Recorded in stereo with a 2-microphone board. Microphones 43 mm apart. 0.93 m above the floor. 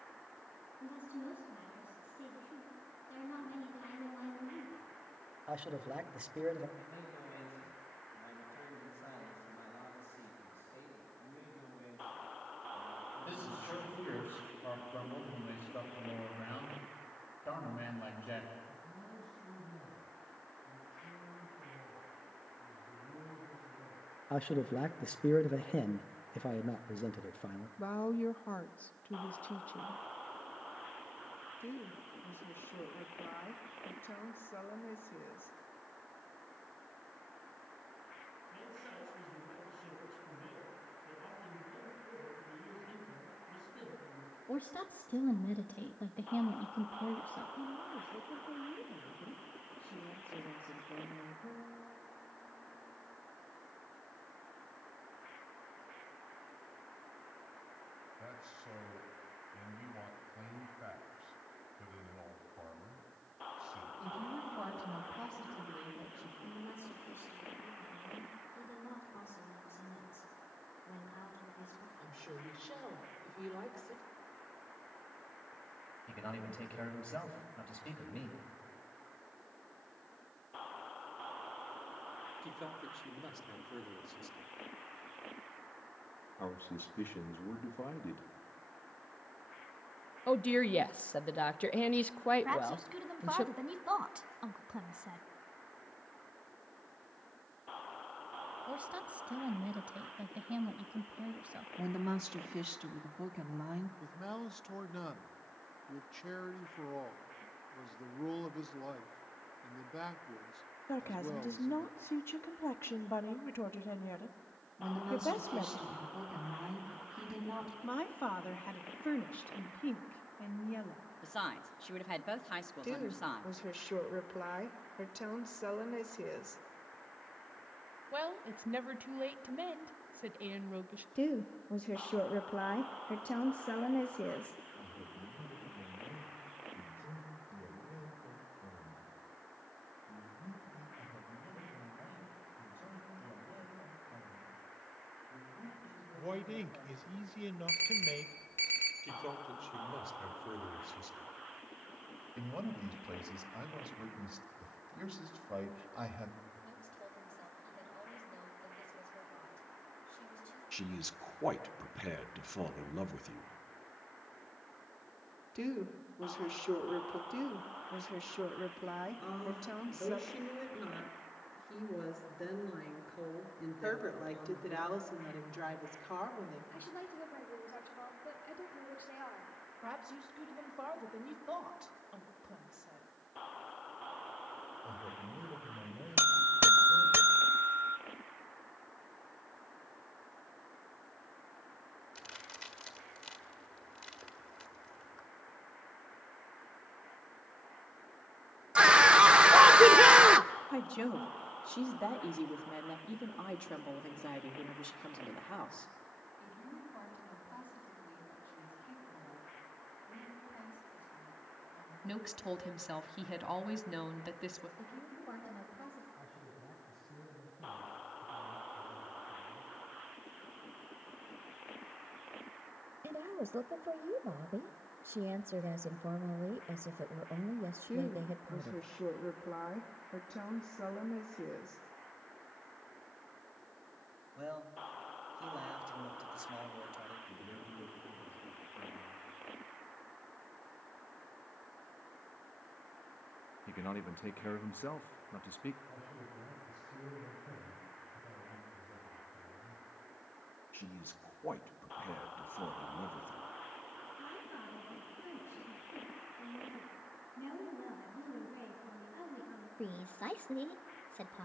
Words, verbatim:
Because most parents stay true. There are not many time-honored rules. I should have liked the spirit of it. Made no way. My return in silence to my lost seat and stayed. Made no way. My return This in is short silence. lyrics are crumbled when they stuff the lower ground. Darn a man like Jack. Most would never return forever as the world has grown. I should have lacked the spirit of a hen if I had not resented it finally. Bow your hearts to his teaching. Do, was her short reply, her tone sullen as his. Hindsight's was the word the servants prevailed. They often never quivered for the years in them we spent there. Or stop still and meditate, like the Hamlet you compare yourself. Who knows? They could believe you, Ruby. She answered accidentally. That's so, and we want plain facts, put in an old farmer. Silly. If you require to know positively that she felt. You must appreciate that we have one who did not also represent it when out of his body. I'm sure we shall, if he likes it. He cannot even take care of himself, not to speak of me. She felt that she must have further assistance. Our suspicions were divided. Oh dear, yes, said the doctor. Annie's quite Perhaps well. Perhaps you scooted them farther than you thought, Uncle Clem said. Or stop still and meditate, like the Hamlet you compare yourself. When the monster fished her with a hook and line. With malice toward none, with charity for all, was the rule of his life, in the backwoods. Sarcasm well does not the... suit your complexion, Bunny, retorted Henrietta. When the monster fished her with a hook and line, he did not. My father had it furnished in pink and yellow. Besides, she would have had both high schools Dude, on her side. Was her short reply, her tone sullen as his. Well, it's never too late to mend, said Anne roguishly. Do, was her short reply, her tone sullen as his. White ink is easy enough to make. She felt that she must have further assistance. In one of these places, I once witnessed the fiercest fight I have. Holmes told himself he had always known that this was her right. She was too. She is quite prepared to fall in love with you. Do, was her short reply. Do, was her short reply. Uh, her tone though she knew it not, he was then lying cold in bed. Herbert liked it that Allison let him drive his car when they. I should like to have my rooms, Archibald, but I don't know which they are. Perhaps you scooted them farther than you thought, Uncle Clem said. I had made up my mind. By Jove, she's that easy with men that even I tremble with anxiety whenever she comes into the house. If you require to know positively what she is capable of, we will hence proceed on. Noakes told himself he had always known that this was. If you require to know positively. I should have lacked the spirit of a hen if I had not presented it finally. And I was looking for you, Bobby. She answered as informally as if it were only yesterday Dude, they had parted. Was her short reply, her tone sullen as his. Well, he laughed and looked at the small boy try to. It ended a quarrel for her. He cannot even take care of himself, not to speak. I should have lacked the spirit of a hen if I had not presented it finally. She is quite prepared to fall in love with you. My father had it furnished in pink and yellow, knowing well that blue and gray form the ugly combination. Precisely, said Pop.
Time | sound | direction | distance
0.8 | a woman speaking | 55° left (ahead or behind) | 9.5 m
5.5 | a man speaking | 20° right (ahead or behind) | 1.5 m
6.8 | a man speaking | 70° left (ahead or behind) | 5 m
11.2 | a man speaking | 65° left (ahead or behind) | 5 m
13.2 | a man speaking | 55° left (ahead or behind) | 4.5 m
18.7 | a man speaking | 25° left (ahead or behind) | 7.5 m
24.3 | a man speaking | 30° left (ahead or behind) | 0.6 m
27.8 | a woman speaking | 40° left (ahead or behind) | 0.9 m
31.6 | a woman speaking | 60° left (ahead or behind) | 1.5 m
38.5 | a man speaking | 25° left (ahead or behind) | 9 m
44.5 | a woman speaking | 40° left (ahead or behind) | 0.9 m
47.6 | a woman speaking | 45° left (ahead or behind) | 1.9 m
51.4 | a guitar | 45° left (ahead or behind) | 2.5 m
58.2 | a man speaking | 5° right (ahead or behind) | 5 m
64.0 | a woman speaking | 20° left (ahead or behind) | 5 m
66.4 | a woman speaking | 70° left (ahead or behind) | 3.5 m
72.0 | a woman speaking | 10° left (ahead or behind) | 4 m
76.1 | a man speaking | 30° left (ahead or behind) | 4.5 m
82.4 | a man speaking | 10° left (ahead or behind) | 1.5 m
86.4 | a man speaking | 60° left (ahead or behind) | 1.3 m
90.3 | a woman speaking | 35° left (ahead or behind) | 0.5 m
92.5 | a woman speaking | 25° right (ahead or behind) | 0.9 m
98.7 | a woman speaking | 35° right (ahead or behind) | 0.8 m
101.8 | a woman speaking | 10° right (ahead or behind) | 0.7 m
104.0 | a man speaking | 10° left (ahead or behind) | 0.7 m
110.9 | a woman speaking | 70° left (ahead or behind) | 1.2 m
114.8 | a woman speaking | 15° right (ahead or behind) | 3 m
117.8 | a woman speaking | 40° left (ahead or behind) | 1.4 m
121.2 | a woman speaking | 15° left (ahead or behind) | 1.1 m
122.8 | a woman speaking | 5° left (ahead or behind) | 1.2 m
128.1 | a woman speaking | 40° right (ahead or behind) | 0.7 m
131.2 | a woman speaking | 30° left (ahead or behind) | 1.0 m
134.8 | a man speaking | 60° left (ahead or behind) | 4 m
141.0 | a man speaking | 55° left (ahead or behind) | 5 m
146.1 | a man speaking | 10° right (ahead or behind) | 0.9 m
147.7 | an alarm | 70° left (ahead or behind) | 4 m
149.0 | a man speaking | centre (ahead or behind) | 2.5 m
152.4 | a man speaking | 10° right (ahead or behind) | 2 m
156.6 | a woman speaking | 30° left (ahead or behind) | 4.5 m
160.7 | a man speaking | 5° left (ahead or behind) | 1.0 m
165.6 | a woman speaking | 10° left (ahead or behind) | 2 m
167.3 | a woman speaking | 5° left (ahead or behind) | 0.8 m
169.2 | a woman speaking | 5° left (ahead or behind) | 3.5 m
173.8 | a woman speaking | 20° left (ahead or behind) | 2.5 m
176.7 | a woman speaking | 45° left (ahead or behind) | 3 m
179.8 | a woman speaking | 15° right (ahead or behind) | 1.8 m
184.8 | a man speaking | 25° left (ahead or behind) | 3.5 m
186.2 | a buzzer | 55° right (ahead or behind) | 0.7 m
192.2 | a crack | 10° left (ahead or behind) | 1.4 m
198.8 | a scream | 25° right (ahead or behind) | 0.7 m
200.7 | a woman speaking | 30° left (ahead or behind) | 2.0 m
206.4 | a woman speaking | 50° left (ahead or behind) | 6.5 m
212.0 | a woman speaking | 5° right (ahead or behind) | 1.3 m
214.8 | a woman speaking | 40° left (ahead or behind) | 4.5 m
216.2 | a man speaking | 20° left (ahead or behind) | 6.5 m
223.0 | a woman speaking | 65° right (ahead or behind) | 0.6 m
227.9 | a woman speaking | 20° left (ahead or behind) | 1.2 m
234.4 | a man speaking | 10° right (ahead or behind) | 2.5 m
237.3 | a man speaking | 75° left (ahead or behind) | 8.5 m
243.7 | a man speaking | 45° left (ahead or behind) | 0.6 m
245.9 | a man speaking | 35° left (ahead or behind) | 5.5 m
250.7 | a man speaking | 55° left (ahead or behind) | 1.3 m
254.2 | a woman speaking | 90° left | 9.5 m
259.8 | a woman speaking | 35° left (ahead or behind) | 1.1 m